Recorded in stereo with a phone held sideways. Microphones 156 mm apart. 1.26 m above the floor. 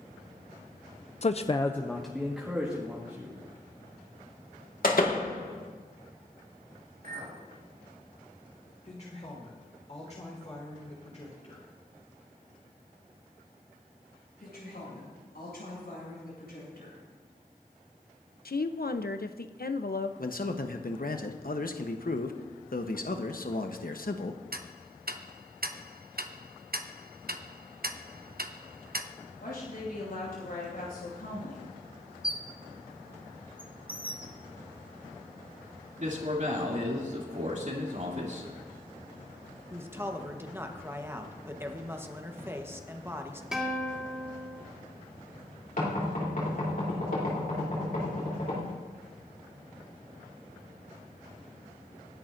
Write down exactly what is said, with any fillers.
Such vows are not to be encouraged amongst you. Get your helmet. I'll try firing the projector. Get your helmet. I'll try firing the projector. She wondered if the envelope... When some of them have been granted, others can be proved, though these others, so long as they are simple... Why should they be allowed to write about so calmly? Miss Corbell is, of course, in his office. Ruth Tolliver did not cry out, but every muscle in her face and body...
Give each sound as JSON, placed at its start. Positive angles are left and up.
{"t": 1.2, "sound": "a man speaking", "side_deg": 45, "distance_m": 0.5}
{"t": 4.8, "sound": "a door slam", "side_deg": 65, "distance_m": 1.8}
{"t": 7.0, "sound": "a clink", "side_deg": -70, "distance_m": 5.0}
{"t": 8.8, "sound": "a woman speaking", "side_deg": 45, "distance_m": 4.0}
{"t": 14.4, "sound": "a woman speaking", "side_deg": 85, "distance_m": 8.0}
{"t": 18.4, "sound": "a woman speaking", "side_deg": 75, "distance_m": 0.7}
{"t": 20.2, "sound": "a man speaking", "side_deg": 70, "distance_m": 1.0}
{"t": 24.5, "sound": "ticking", "side_deg": -75, "distance_m": 0.7}
{"t": 29.4, "sound": "a woman speaking", "side_deg": 80, "distance_m": 7.0}
{"t": 32.2, "sound": "a squeak", "side_deg": -35, "distance_m": 0.9}
{"t": 36.0, "sound": "a man speaking", "side_deg": -50, "distance_m": 2.5}
{"t": 39.7, "sound": "a man speaking", "side_deg": -15, "distance_m": 1.2}
{"t": 43.5, "sound": "a guitar", "side_deg": -5, "distance_m": 1.7}
{"t": 45.8, "sound": "knocking", "side_deg": 65, "distance_m": 3.0}